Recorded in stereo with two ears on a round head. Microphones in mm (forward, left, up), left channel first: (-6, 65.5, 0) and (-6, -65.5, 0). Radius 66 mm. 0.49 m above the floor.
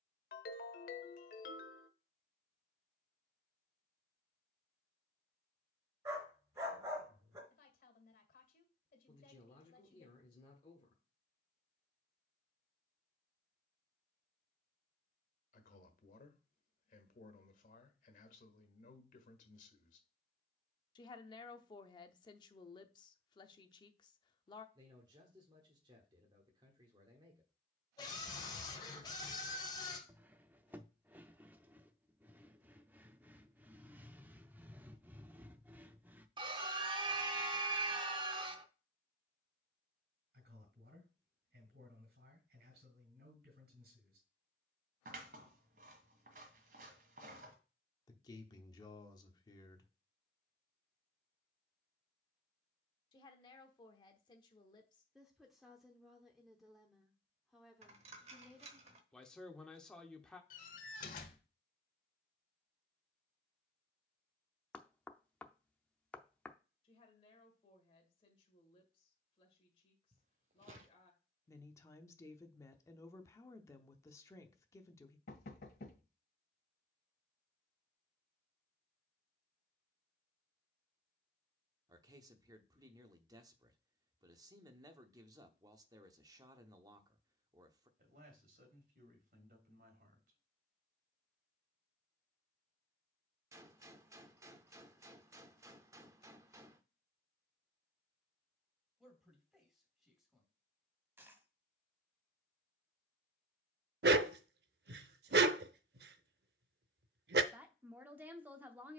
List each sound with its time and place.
0.3 s a ringtone: 65° left (ahead or behind), 0.8 m
6.0 s a dog barking: 20° right (ahead or behind), 2.5 m
7.5 s a woman speaking: 65° left (ahead or behind), 2 m
9.1 s a man speaking: 35° left (ahead or behind), 1.2 m
15.5 s a man speaking: 55° left (ahead or behind), 1.5 m
20.9 s a woman speaking: 30° left (ahead or behind), 0.7 m
24.8 s a man speaking: 30° right (ahead or behind), 1.3 m
28.0 s a scream: 30° left (ahead or behind), 2.5 m
30.1 s cutlery clinking: 10° right (ahead or behind), 0.5 m
36.4 s a scream: 30° right (ahead or behind), 0.9 m
40.3 s a man speaking: 75° right (ahead or behind), 3 m
45.0 s scissors: 65° right (ahead or behind), 1.8 m
48.1 s a man speaking: 25° left (ahead or behind), 1.1 m
53.1 s a woman speaking: 30° left (ahead or behind), 1.1 m
55.1 s a woman speaking: centre (ahead or behind), 0.9 m
57.8 s a dropped coin: 45° right (ahead or behind), 0.9 m
59.1 s a man speaking: 5° left (ahead or behind), 0.8 m
60.5 s a door slam: 60° left (ahead or behind), 1.4 m
64.7 s knocking: 10° left (ahead or behind), 0.6 m
66.8 s a woman speaking: 35° left (ahead or behind), 1.7 m
70.1 s footsteps: 55° right (ahead or behind), 1.0 m
71.5 s a woman speaking: 20° left (ahead or behind), 0.8 m
75.3 s knocking: 70° left (ahead or behind), 1.6 m
81.9 s a man speaking: 25° right (ahead or behind), 0.8 m
88.0 s a man speaking: 65° right (ahead or behind), 2.5 m
93.5 s a gunshot: 20° right (ahead or behind), 0.6 m
99.0 s a man speaking: centre (ahead or behind), 3 m
101.2 s a dropped coin: 15° right (ahead or behind), 0.9 m
104.0 s a dog barking: 80° right, 0.6 m
107.5 s a woman speaking: 10° right (ahead or behind), 0.8 m